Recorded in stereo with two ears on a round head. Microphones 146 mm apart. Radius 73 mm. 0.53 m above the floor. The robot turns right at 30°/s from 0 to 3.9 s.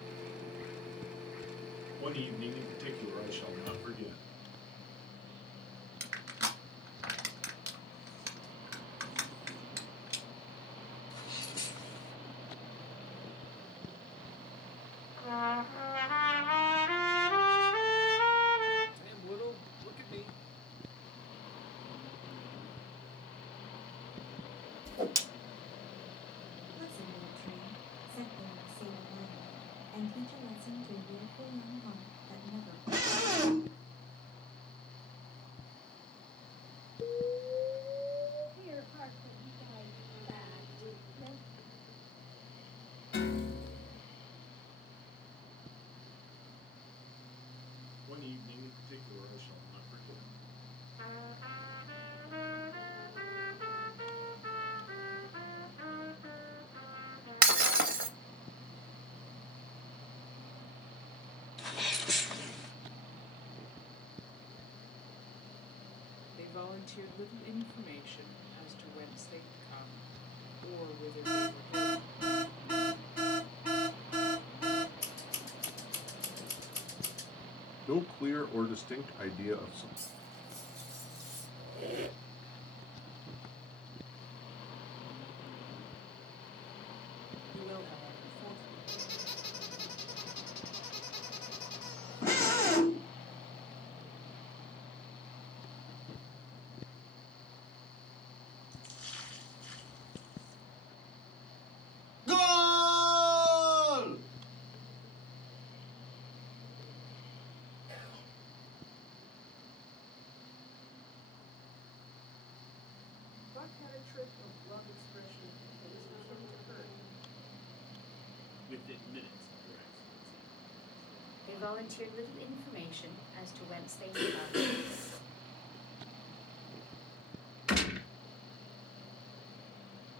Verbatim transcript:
One evening in particular I shall not forget. Sam Woodall, look at me. Listen, little tree, said the Sailor Man, and teach a lesson to a beautiful young heart that never Here, hark what you guys back. One evening in particular I shall not forget. They volunteered little information as to whence they'd come, or whither they were going. No clear or distinct idea of something. You will, however, forthwith. Buck had a trick of love expression that is nothing to hurt. Within minutes, Your Excellency. They volunteered little information as to whence they had come.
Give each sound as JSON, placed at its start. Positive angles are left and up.
{"t": 2.0, "sound": "a man speaking", "azimuth_deg": -75, "distance_m": 1.8}
{"t": 3.7, "sound": "a thud", "side_deg": -30, "distance_m": 3.0}
{"t": 6.0, "sound": "crushing", "side_deg": -15, "distance_m": 1.7}
{"t": 11.1, "sound": "a sneeze", "side_deg": 25, "distance_m": 1.3}
{"t": 15.2, "sound": "a trumpet", "side_deg": 15, "distance_m": 1.3}
{"t": 19.0, "sound": "a man speaking", "side_deg": 30, "distance_m": 0.9}
{"t": 24.9, "sound": "a whoosh", "side_deg": -25, "distance_m": 1.9}
{"t": 26.8, "sound": "a woman speaking", "side_deg": -10, "distance_m": 1.5}
{"t": 32.9, "sound": "a scream", "side_deg": -25, "distance_m": 1.0}
{"t": 37.0, "sound": "an explosion", "side_deg": -20, "distance_m": 2.0}
{"t": 38.5, "sound": "a woman speaking", "side_deg": -10, "distance_m": 3.0}
{"t": 43.1, "sound": "a piano", "side_deg": 65, "distance_m": 1.4}
{"t": 48.1, "sound": "a man speaking", "side_deg": -20, "distance_m": 4.5}
{"t": 51.0, "sound": "a trumpet", "side_deg": -20, "distance_m": 4.0}
{"t": 57.4, "sound": "breaking glass", "side_deg": -60, "distance_m": 0.6}
{"t": 61.6, "sound": "a sneeze", "side_deg": 0, "distance_m": 0.7}
{"t": 66.4, "sound": "a woman speaking", "side_deg": 40, "distance_m": 1.2}
{"t": 71.2, "sound": "an alarm", "side_deg": -10, "distance_m": 4.5}
{"t": 75.0, "sound": "scissors", "side_deg": 20, "distance_m": 2.5}
{"t": 77.9, "sound": "a man speaking", "side_deg": 10, "distance_m": 0.7}
{"t": 80.0, "sound": "cutlery clinking", "side_deg": -25, "distance_m": 1.9}
{"t": 81.6, "sound": "a squeak", "side_deg": -45, "distance_m": 0.6}
{"t": 87.5, "sound": "a woman speaking", "side_deg": -15, "distance_m": 1.1}
{"t": 88.9, "sound": "a squeak", "side_deg": 35, "distance_m": 1.5}
{"t": 92.2, "sound": "a scream", "side_deg": 15, "distance_m": 2.5}
{"t": 98.7, "sound": "a splash", "side_deg": 5, "distance_m": 1.2}
{"t": 102.3, "sound": "a shout", "side_deg": -5, "distance_m": 3.0}
{"t": 107.9, "sound": "whispering", "side_deg": -30, "distance_m": 2.5}
{"t": 113.5, "sound": "a woman speaking", "side_deg": 15, "distance_m": 3.0}
{"t": 118.7, "sound": "a man speaking", "side_deg": -15, "distance_m": 3.5}
{"t": 121.5, "sound": "a woman speaking", "side_deg": 10, "distance_m": 3.0}
{"t": 124.1, "sound": "throat clearing", "side_deg": 0, "distance_m": 4.5}
{"t": 127.7, "sound": "a gunshot", "side_deg": -5, "distance_m": 1.5}